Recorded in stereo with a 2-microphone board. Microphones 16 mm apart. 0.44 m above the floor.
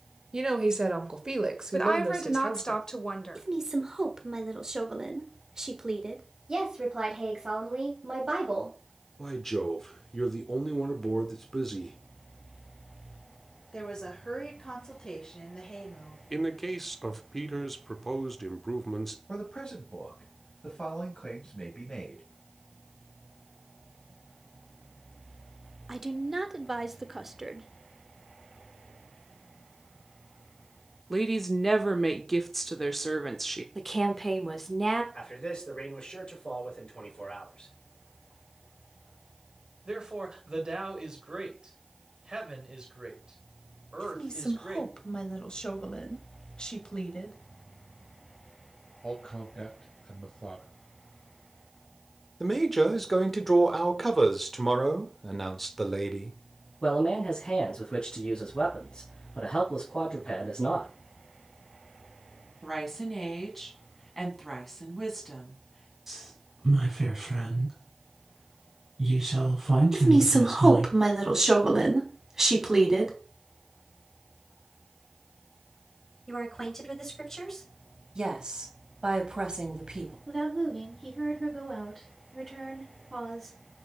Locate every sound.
0.3 s a woman speaking: 45° right (ahead or behind), 1.5 m
1.7 s a woman speaking: 45° left (ahead or behind), 1.6 m
3.4 s a woman speaking: 35° right (ahead or behind), 1.1 m
6.5 s a woman speaking: 55° right (ahead or behind), 2.5 m
9.2 s a man speaking: 20° left (ahead or behind), 1.1 m
13.7 s a woman speaking: 45° left (ahead or behind), 2.0 m
16.3 s a man speaking: 10° left (ahead or behind), 1.0 m
19.3 s a man speaking: 70° left (ahead or behind), 2 m
25.9 s a woman speaking: 20° right (ahead or behind), 1.0 m
31.1 s a woman speaking: 10° left (ahead or behind), 0.7 m
33.8 s a woman speaking: 10° left (ahead or behind), 1.1 m
35.1 s a man speaking: 75° left (ahead or behind), 5.5 m
39.9 s a man speaking: 55° right (ahead or behind), 2 m
44.0 s a woman speaking: 60° left (ahead or behind), 1.9 m
49.0 s a man speaking: 55° left (ahead or behind), 1.8 m
52.4 s a man speaking: 5° left (ahead or behind), 1.4 m
56.8 s a man speaking: 75° left (ahead or behind), 3 m
62.6 s a woman speaking: 10° left (ahead or behind), 4 m
66.1 s a woman speaking: 20° right (ahead or behind), 3.5 m
69.9 s a woman speaking: 30° right (ahead or behind), 3 m
76.3 s a woman speaking: 20° left (ahead or behind), 6 m
78.2 s a woman speaking: 65° right (ahead or behind), 2 m
80.3 s a woman speaking: 15° left (ahead or behind), 3.5 m